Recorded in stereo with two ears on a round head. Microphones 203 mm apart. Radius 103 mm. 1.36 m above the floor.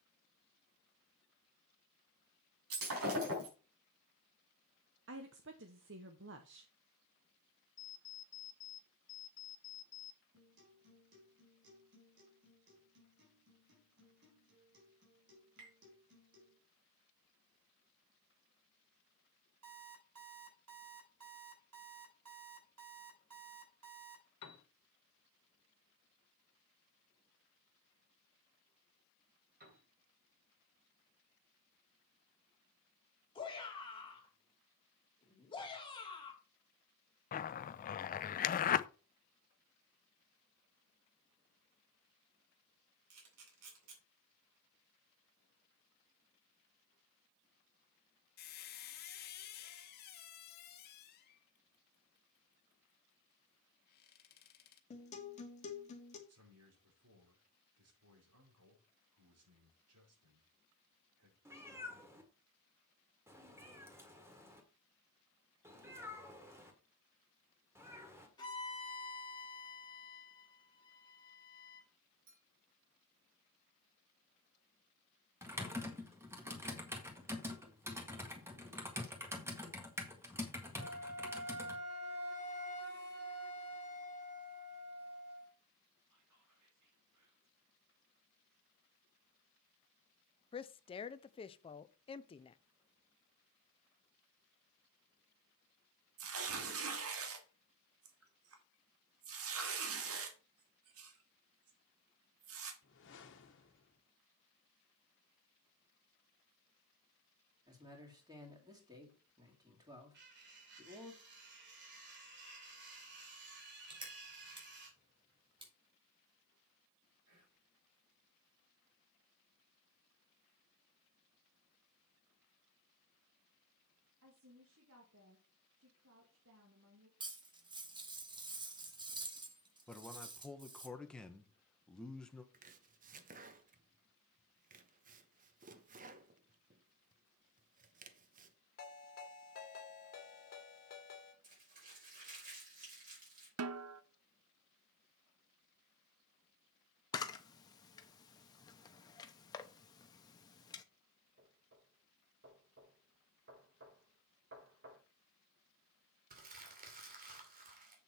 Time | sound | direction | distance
2.7 | breaking glass | 75° right (ahead or behind) | 4.5 m
5.1 | a woman speaking | 50° right (ahead or behind) | 0.8 m
7.8 | an alarm clock | 40° left (ahead or behind) | 1.4 m
10.3 | a guitar | 55° right (ahead or behind) | 4 m
15.6 | tapping | 75° right (ahead or behind) | 4 m
19.6 | an alarm clock | 85° right | 5.5 m
24.4 | a piano | 80° left | 1.4 m
29.6 | a piano | 45° right (ahead or behind) | 3 m
33.4 | a shout | 25° left (ahead or behind) | 3 m
37.3 | a zipper | 40° left (ahead or behind) | 0.5 m
43.1 | a camera shutter | 75° right (ahead or behind) | 3.5 m
48.4 | a squeak | 45° left (ahead or behind) | 1.2 m
54.9 | a guitar | 30° left (ahead or behind) | 2 m
56.3 | a man speaking | 75° right (ahead or behind) | 5 m
61.5 | a cat meowing | 10° right (ahead or behind) | 1.6 m
68.4 | a violin | 20° left (ahead or behind) | 3.5 m
72.3 | a clink | 85° right | 5 m
75.4 | typing on a keyboard | 10° right (ahead or behind) | 1.6 m
80.8 | a flute | 70° right (ahead or behind) | 3 m
86.1 | whispering | 85° right | 3.5 m
90.5 | a woman speaking | 25° left (ahead or behind) | 0.6 m
96.2 | tearing paper | 70° right (ahead or behind) | 1.7 m
102.8 | a whoosh | 55° left (ahead or behind) | 1.3 m
107.7 | a man speaking | 15° right (ahead or behind) | 2.5 m
110.1 | cutlery clinking | 50° right (ahead or behind) | 2.5 m
113.9 | crushing | 25° right (ahead or behind) | 5 m
117.3 | whispering | 90° right | 4.5 m
124.2 | a woman speaking | 65° right (ahead or behind) | 2.5 m
127.2 | cutlery clinking | 20° right (ahead or behind) | 1.3 m
129.9 | a man speaking | 5° left (ahead or behind) | 1.4 m
132.5 | chopping | 35° right (ahead or behind) | 0.8 m
138.8 | a ringtone | 40° left (ahead or behind) | 3 m
141.4 | crumpling | 40° right (ahead or behind) | 5.5 m
143.6 | a snare drum | 65° right (ahead or behind) | 0.6 m
147.1 | a camera shutter | 15° left (ahead or behind) | 0.7 m
151.4 | knocking | 50° right (ahead or behind) | 5.5 m
156.3 | crumpling | 40° right (ahead or behind) | 2.5 m